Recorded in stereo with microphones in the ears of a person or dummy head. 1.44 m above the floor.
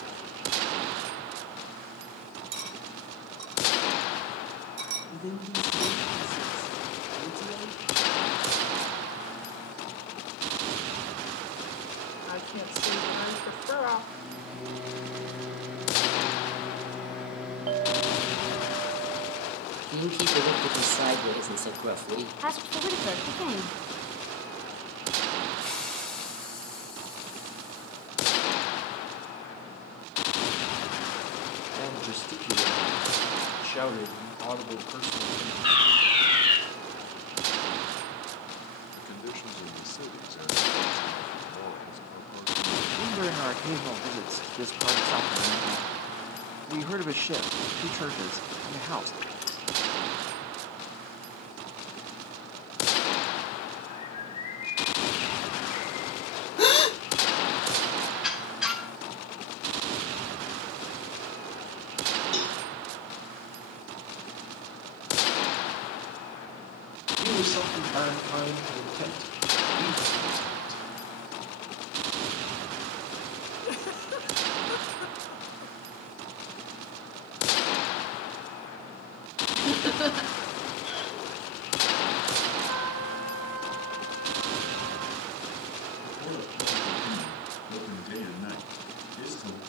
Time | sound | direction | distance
2.5 | cutlery clinking | 60° right (ahead or behind) | 1.5 m
5.1 | a woman speaking | 10° left (ahead or behind) | 2.5 m
12.3 | a woman speaking | 90° left | 2.5 m
14.1 | a microwave | 5° right (ahead or behind) | 2.5 m
17.7 | a clink | 45° right (ahead or behind) | 0.5 m
19.9 | a woman speaking | 50° right (ahead or behind) | 1.8 m
22.4 | a woman speaking | 10° right (ahead or behind) | 1.4 m
25.6 | a hiss | centre (ahead or behind) | 4 m
31.8 | a man speaking | 10° left (ahead or behind) | 3 m
35.6 | a fire alarm | 30° right (ahead or behind) | 5 m
39.0 | a man speaking | 70° left (ahead or behind) | 1.3 m
43.0 | a man speaking | 15° right (ahead or behind) | 0.6 m
49.2 | dripping | 35° left (ahead or behind) | 4.5 m
53.9 | a bird | 40° left (ahead or behind) | 1.4 m
56.6 | a gasp | 30° left (ahead or behind) | 0.6 m
58.1 | a squeak | 5° right (ahead or behind) | 2.5 m
62.3 | a cowbell | 40° right (ahead or behind) | 3 m
67.2 | a man speaking | 25° right (ahead or behind) | 5 m
73.6 | a giggle | 50° left (ahead or behind) | 1.1 m
79.5 | laughter | 5° right (ahead or behind) | 2 m
82.7 | a trumpet | 80° right | 1.7 m
86.0 | a man speaking | 55° left (ahead or behind) | 8 m